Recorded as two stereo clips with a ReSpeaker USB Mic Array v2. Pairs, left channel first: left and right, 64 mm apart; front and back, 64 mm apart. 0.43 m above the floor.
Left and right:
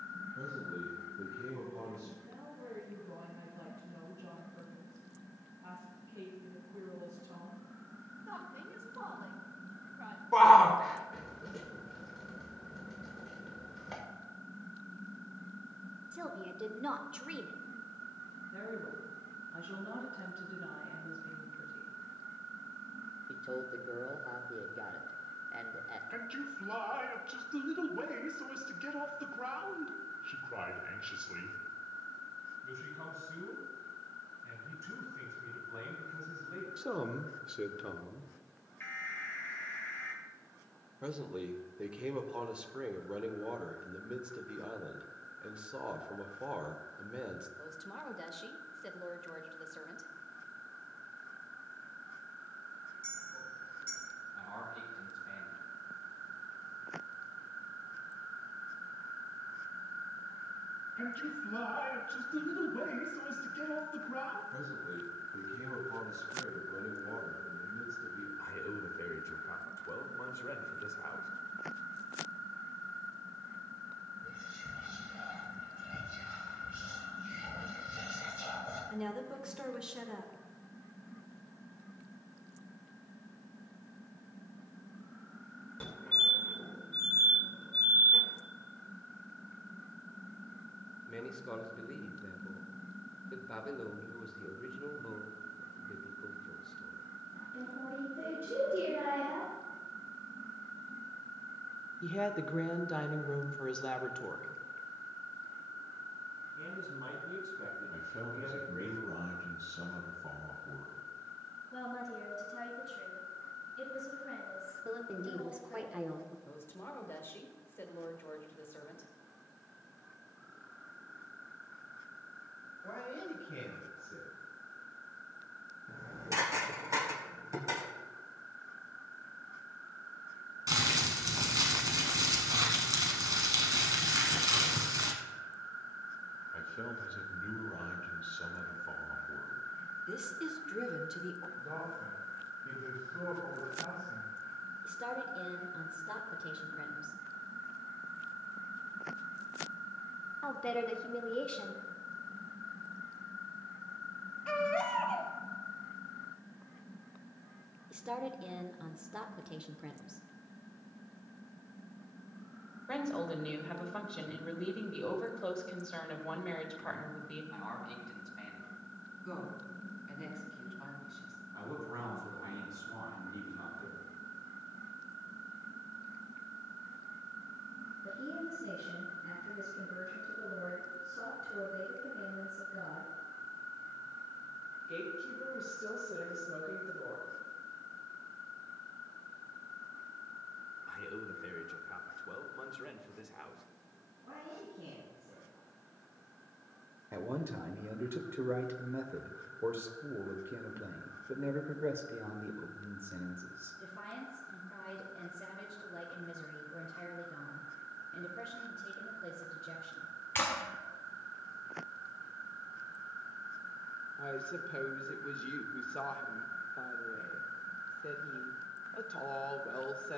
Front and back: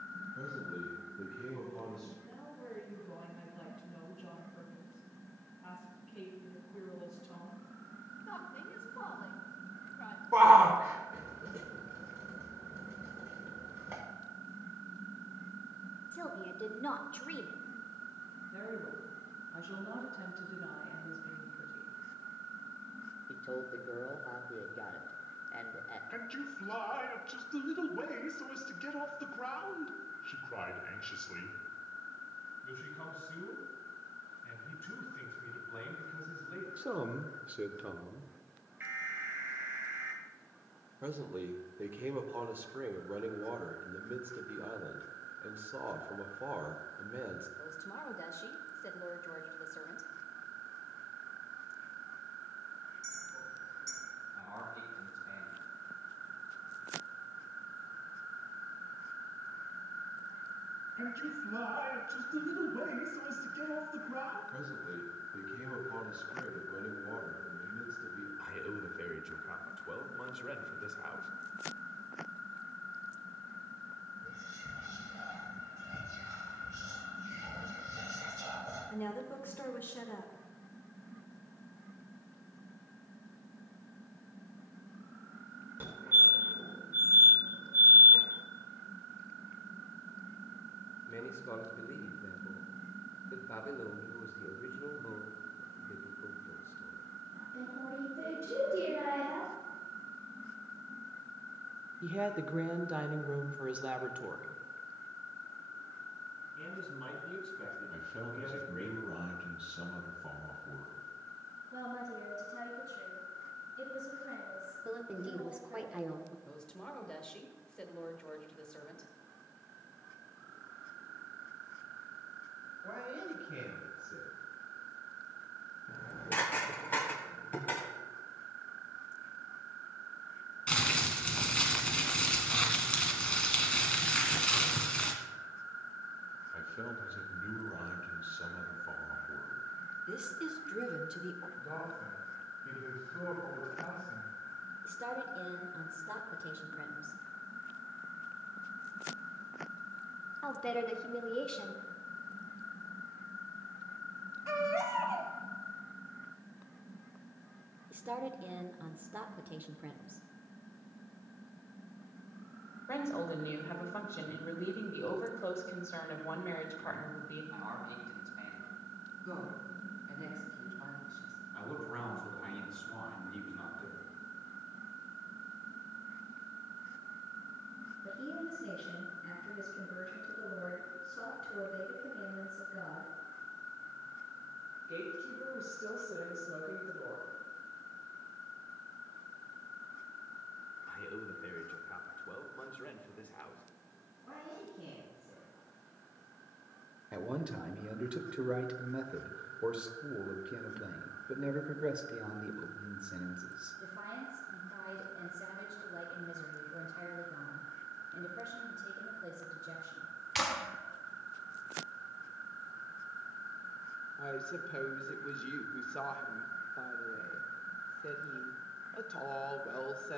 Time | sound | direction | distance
0.3 | a man speaking | 105° right | 2.5 m
2.2 | a woman speaking | 100° right | 3 m
8.3 | a woman speaking | 55° right | 2 m
10.3 | a shout | straight behind | 1.0 m
16.1 | a woman speaking | 35° right | 0.8 m
18.5 | a woman speaking | 150° right | 5 m
23.3 | a man speaking | 30° right | 0.8 m
26.1 | a man speaking | 55° right | 1.1 m
32.6 | a man speaking | 65° right | 3.5 m
36.8 | a man speaking | 155° right | 0.8 m
38.8 | an alarm | 140° left | 2.5 m
41.0 | a man speaking | 150° right | 1.0 m
47.6 | a woman speaking | 5° left | 1.1 m
53.0 | a clink | 150° right | 3 m
54.4 | a man speaking | 165° right | 3.5 m
61.0 | a man speaking | 150° left | 3.5 m
64.5 | a man speaking | 115° right | 3 m
68.4 | a man speaking | 100° left | 1.1 m
74.2 | whispering | 150° right | 3 m
78.9 | a woman speaking | 20° right | 1.2 m
85.8 | a fire alarm | 150° left | 2.5 m
91.1 | a man speaking | 15° left | 1.0 m
97.3 | a woman speaking | 145° right | 5 m
102.0 | a woman speaking | 150° left | 0.8 m
106.6 | a man speaking | 80° right | 5 m
107.9 | a man speaking | 110° right | 3.5 m
111.7 | a woman speaking | straight behind | 5 m
114.8 | a woman speaking | 135° right | 1.2 m
116.5 | a woman speaking | 65° left | 1.4 m
122.8 | a man speaking | 135° left | 2 m
125.9 | dishes clattering | 60° right | 1.7 m
130.7 | crumpling | 75° right | 1.3 m
136.5 | a man speaking | 145° left | 1.6 m
140.1 | a woman speaking | 150° right | 1.3 m
141.6 | a man speaking | 75° right | 3 m
144.8 | a woman speaking | 150° right | 1.6 m
150.4 | a woman speaking | 50° left | 1.1 m
154.5 | a baby crying | 165° left | 1.3 m
157.9 | a woman speaking | 150° right | 0.9 m
162.9 | a woman speaking | 10° left | 2 m
167.5 | a man speaking | 175° left | 3 m
169.2 | a woman speaking | straight behind | 3.5 m
171.5 | a man speaking | 85° right | 5.5 m
178.0 | a woman speaking | 80° right | 5 m
184.9 | a woman speaking | 175° right | 2 m
190.9 | a man speaking | 10° right | 1.1 m
194.2 | a man speaking | 100° right | 4.5 m
197.1 | a man speaking | 115° right | 1.2 m
203.8 | a woman speaking | 170° left | 4 m
210.3 | a clap | 90° left | 1.3 m
214.2 | a woman speaking | 45° left | 0.7 m